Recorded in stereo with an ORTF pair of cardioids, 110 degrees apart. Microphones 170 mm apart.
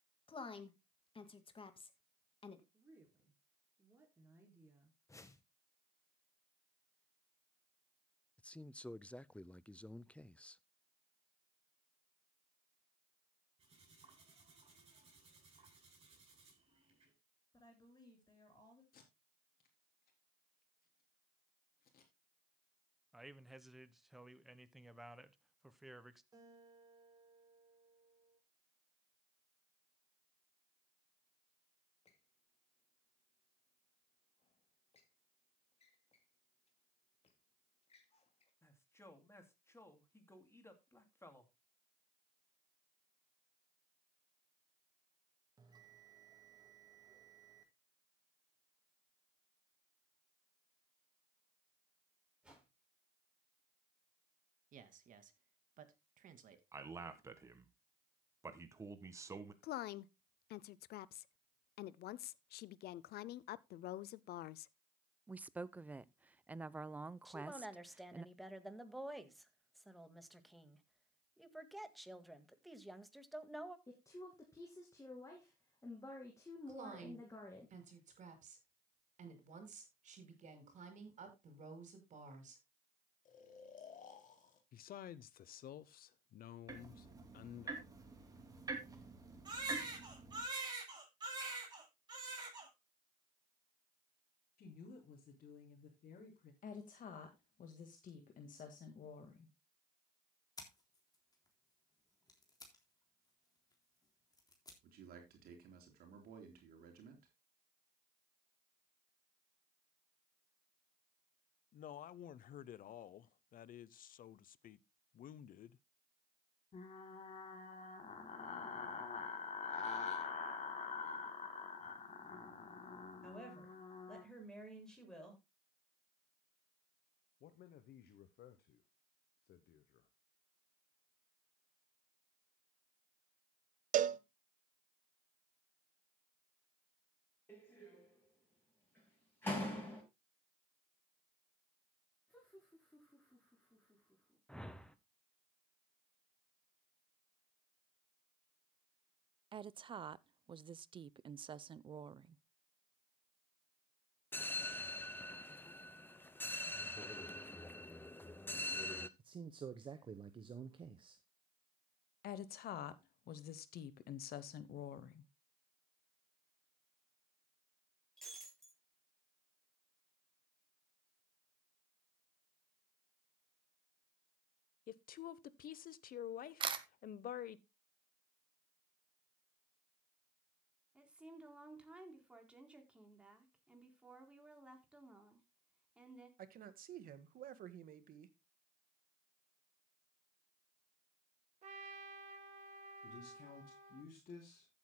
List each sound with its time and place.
0.3 s a woman speaking: 30° left, 2 m
2.7 s a woman speaking: 15° right, 4.5 m
5.1 s a whoosh: 20° left, 1.3 m
8.4 s a man speaking: 5° left, 0.5 m
13.6 s cutlery clinking: 35° right, 7.5 m
17.5 s a woman speaking: 25° left, 9.5 m
18.9 s tape being pulled: 60° left, 3.5 m
23.1 s a man speaking: straight ahead, 1.2 m
26.3 s a guitar: 20° right, 7 m
32.0 s a squeak: 40° left, 2.5 m
38.6 s a man speaking: 15° left, 2.5 m
45.6 s a bell: 25° right, 2 m
52.4 s a whoosh: 5° right, 6 m
54.7 s a man speaking: 50° right, 2.5 m
56.7 s a man speaking: 15° right, 1.6 m
59.6 s a woman speaking: 70° left, 0.6 m
65.3 s a woman speaking: 10° right, 0.7 m
67.2 s a woman speaking: straight ahead, 1.8 m
73.9 s a woman speaking: 20° left, 2.5 m
76.7 s a woman speaking: 45° right, 5.5 m
83.2 s snoring: 50° left, 2.5 m
84.7 s a man speaking: 60° left, 0.7 m
86.7 s ticking: 20° right, 2.5 m
89.5 s a baby crying: 25° right, 7 m
94.6 s a woman speaking: 60° left, 4 m
96.6 s a woman speaking: 55° left, 1.7 m
100.6 s scissors: 25° left, 3.5 m
104.8 s a man speaking: 65° right, 4 m
111.7 s a man speaking: 55° left, 0.7 m
116.7 s frying: 45° left, 3.5 m
123.2 s a woman speaking: 5° left, 6.5 m
127.4 s a man speaking: 70° left, 1.1 m
133.9 s a cowbell: 50° right, 0.8 m
137.5 s a door slam: 15° left, 8.5 m
142.3 s laughter: 10° left, 5 m
144.5 s a whoosh: 5° left, 1.0 m
149.5 s a woman speaking: 30° right, 0.6 m
154.3 s a bell: 10° left, 0.7 m
159.2 s a man speaking: 30° right, 1.0 m
162.2 s a woman speaking: 65° left, 0.9 m
168.2 s breaking glass: 5° left, 6 m
174.9 s a woman speaking: 60° left, 0.9 m
176.6 s a camera shutter: 30° right, 1.2 m
180.9 s a woman speaking: 5° right, 3.5 m
186.4 s a man speaking: 60° right, 1.6 m
191.6 s a trumpet: 45° right, 5 m
193.0 s a man speaking: 55° left, 3 m